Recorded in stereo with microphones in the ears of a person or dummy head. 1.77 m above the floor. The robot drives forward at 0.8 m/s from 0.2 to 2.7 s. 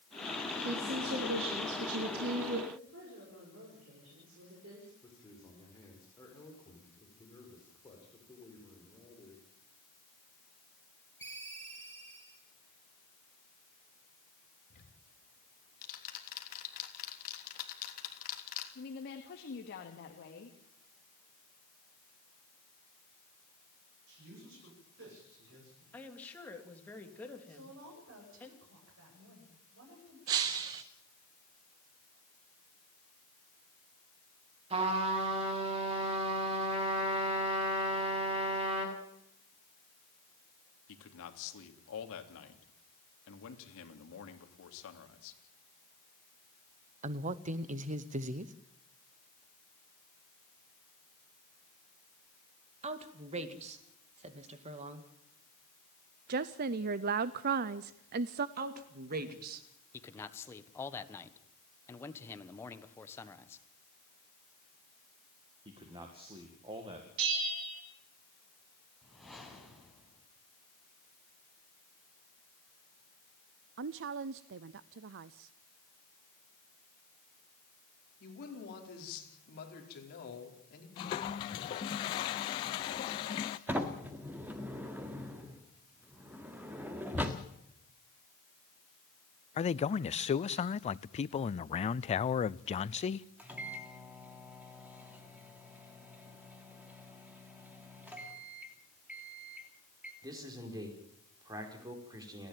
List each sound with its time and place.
0.6 s a woman speaking: 60° right (ahead or behind), 3 m; by 2.6 s 85° right, 3 m
2.7 s a woman speaking: 75° right (ahead or behind), 6 m
5.0 s a man speaking: 20° left (ahead or behind), 5 m
11.2 s a ringtone: 35° right (ahead or behind), 1.5 m
14.7 s ticking: 50° left (ahead or behind), 3.5 m
18.8 s a woman speaking: 55° left (ahead or behind), 2.5 m
24.1 s a man speaking: 75° right (ahead or behind), 10 m
25.9 s a woman speaking: 10° left (ahead or behind), 3 m
27.5 s a woman speaking: 70° right (ahead or behind), 9.5 m
30.3 s breaking glass: 25° right (ahead or behind), 1.0 m
34.7 s a trumpet: 35° right (ahead or behind), 7 m
40.9 s a man speaking: 75° left (ahead or behind), 3 m
47.0 s a man speaking: 40° right (ahead or behind), 1.0 m
52.8 s a woman speaking: 40° right (ahead or behind), 2 m
56.3 s a woman speaking: 45° right (ahead or behind), 0.6 m
58.6 s a woman speaking: 55° right (ahead or behind), 2.5 m
59.9 s a man speaking: 15° left (ahead or behind), 1.5 m
65.7 s a man speaking: 30° right (ahead or behind), 2.5 m
67.2 s a bell: 65° right (ahead or behind), 3 m
69.0 s a whoosh: 5° right (ahead or behind), 4 m
73.8 s a woman speaking: 60° right (ahead or behind), 0.5 m
78.2 s a woman speaking: 50° left (ahead or behind), 4.5 m
81.0 s a toilet flushing: 20° left (ahead or behind), 0.6 m
83.7 s a sliding door: 10° right (ahead or behind), 1.5 m
89.6 s a man speaking: 30° left (ahead or behind), 0.6 m
93.4 s a microwave: 10° right (ahead or behind), 3.5 m
100.2 s a man speaking: 20° right (ahead or behind), 4.5 m